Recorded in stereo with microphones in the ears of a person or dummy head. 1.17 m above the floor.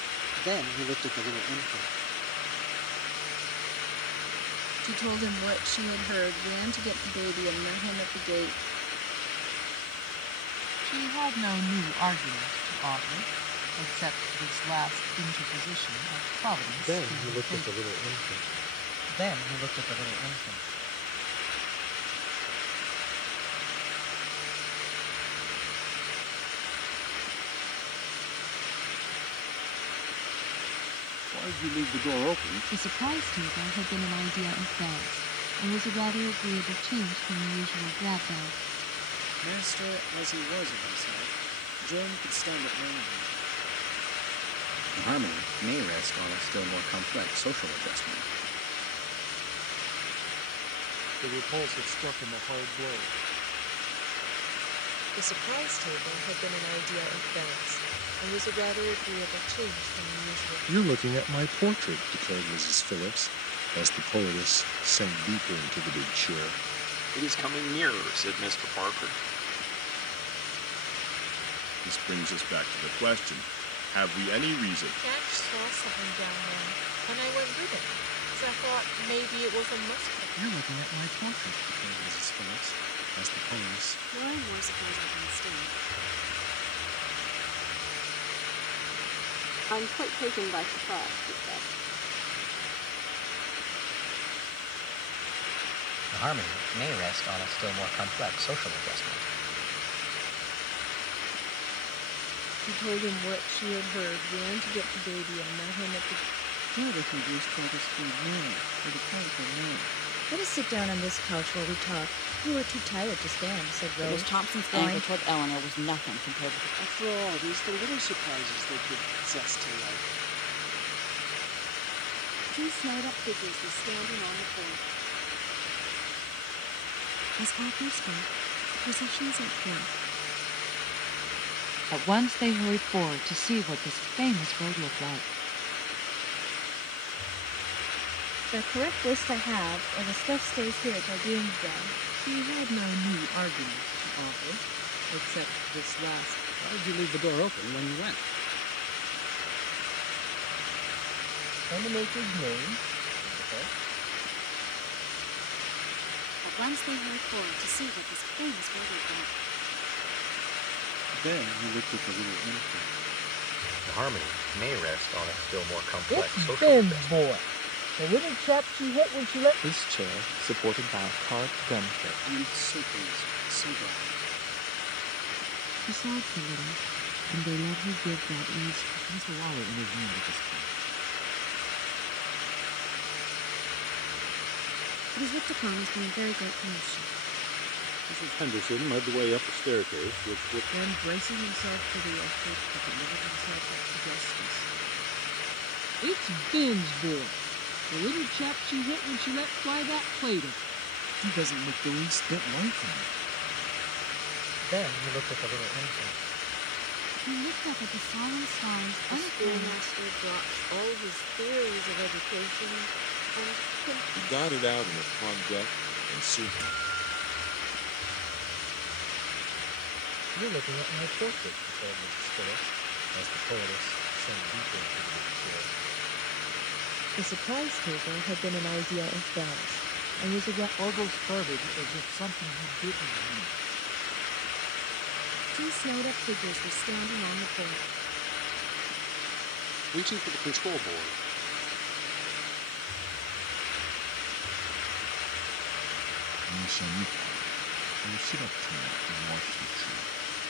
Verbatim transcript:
Then he looked at the little infant. She told him what she had heard, ran to get the baby, and met him at the gate. She had no new argument to offer, except this last interposition of Providence. Then he looked at the little infant. Then he looked at the little infant. Why did you leave the door open? The surprise table had been an idea of Belle's, and was a rather agreeable change from the usual grab bag. Master as he was of himself, Jerome could stand it no more. Harmony may rest on a still more complex social adjustment. The repulse had struck him a hard blow. The surprise table had been an idea of Belle's, and was a rather agreeable change from the usual. You're looking at my portrait, declared Missus Phillips, as the poetess sank deeper into the big chair. It is coming nearer, said Mister Parker. This brings us back to the question. Have we any reason? Catch saw something down there, and I went with it, because I thought maybe it was a musket. You're looking at my portrait, declared Missus Phillips, as the poetess. Well, I'm more surprised I can stand. I'm quite taken by surprise, he said. The harmony may rest on a still more complex social adjustment. She told him what she had heard, ran to get the baby, and met him at the... Now the Hebrews called us food manna, or the colorful manna. Let us sit down on this couch while we talk. You are too tired to stand, said Rose. Miss Thompson's anger toward Eleanor was nothing compared with... After all, these are the little surprises that give zest to life. Two snowed-up figures were standing on the porch. As Arthur spoke, the procession set forth. At once they hurried forward to see what this famous road looked like. The correct list I have, or the stuff stays here till doomsday. She had no new argument to offer, except this last. Why did you leave the door open when you went? And the maker's name? Okay. At once they hurried forward to see what this famous road looked like. Then he looked at the little infant. The harmony may rest on a still more complex it's social Ben's boy. The little chap she hit when she let... This chair, supported by a carved gun clip. I'm so pleased, so glad. She sobbed a little, and they let her give that ease. Mister Waller intervened at this point. It is looked upon as being a very great promotion. Missus Henderson led the way up the staircase, which would... Then, bracing himself for the effort, he delivered himself up to justice. It's Ben's boy. The little chap she hit when she let fly that Play-Doh. He doesn't look the least bit like him. Then he looked at the little infant. He looked up at the solemn stars. The schoolmaster drops all his theories of education and... He got it out in the front deck and sued him. You're looking at my portrait, declared Missus Phillips, as the poetess sank deeper into the big chair. The surprise table had been an idea of Belle's, and was a... Argo started as if something had bitten him. Two snowed-up figures were standing on the porch. Reaching for the control board. You shall meet her. You will sit up tonight and watch the tree.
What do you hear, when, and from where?
0.4 s a man speaking: 25° right (ahead or behind)
4.8 s a woman speaking: 85° right
10.8 s a woman speaking: 20° right (ahead or behind)
16.8 s a man speaking: 20° right (ahead or behind)
19.1 s a man speaking: centre (ahead or behind)
31.3 s a man speaking: 10° right (ahead or behind)
32.7 s a woman speaking: 30° right (ahead or behind)
39.4 s a man speaking: 75° right (ahead or behind)
45.0 s a man speaking: 60° right (ahead or behind)
51.2 s a man speaking: 45° right (ahead or behind)
55.2 s a woman speaking: 65° right (ahead or behind)
60.7 s a man speaking: 45° right (ahead or behind)
67.2 s a man speaking: 5° right (ahead or behind)
71.8 s a man speaking: 80° right
75.0 s a woman speaking: 80° right
80.4 s a man speaking: 70° right (ahead or behind)
84.1 s a woman speaking: 85° right
89.7 s a woman speaking: 20° left (ahead or behind)
96.1 s a man speaking: centre (ahead or behind)
102.6 s a woman speaking: 10° left (ahead or behind)
106.8 s a woman speaking: 80° right
110.3 s a woman speaking: 5° right (ahead or behind)
114.0 s a woman speaking: 30° left (ahead or behind)
116.8 s a woman speaking: 35° right (ahead or behind)
122.5 s a woman speaking: 45° right (ahead or behind)
127.4 s a woman speaking: 85° right
131.9 s a woman speaking: 5° right (ahead or behind)
138.5 s a woman speaking: 15° right (ahead or behind)
142.2 s a woman speaking: 75° right (ahead or behind)
146.6 s a man speaking: 55° left (ahead or behind)
151.7 s a man speaking: 30° right (ahead or behind)
156.4 s a woman speaking: 80° right
161.1 s a man speaking: 55° right (ahead or behind)
163.8 s a man speaking: 10° right (ahead or behind)
166.1 s a woman speaking: 30° right (ahead or behind)
169.6 s a man speaking: 25° right (ahead or behind)
172.2 s a man speaking: 50° right (ahead or behind)
175.9 s a woman speaking: 30° right (ahead or behind)
179.1 s a man speaking: 40° right (ahead or behind)
185.2 s a woman speaking: 60° right (ahead or behind)
188.1 s a man speaking: 40° right (ahead or behind)
190.7 s a woman speaking: 90° right
196.0 s a woman speaking: 35° right (ahead or behind)
201.2 s a man speaking: 55° right (ahead or behind)
204.6 s a man speaking: 15° right (ahead or behind)
207.3 s a woman speaking: 60° right (ahead or behind)
209.1 s a woman speaking: 80° right
214.2 s a man speaking: 30° left (ahead or behind)
216.6 s a guitar: 75° right (ahead or behind)
220.3 s a man speaking: 60° right (ahead or behind)
227.2 s a woman speaking: 30° right (ahead or behind)
230.8 s a man speaking: 20° left (ahead or behind)
235.5 s a woman speaking: 70° right (ahead or behind)
239.9 s a man speaking: 30° right (ahead or behind)
246.5 s a man speaking: 55° right (ahead or behind)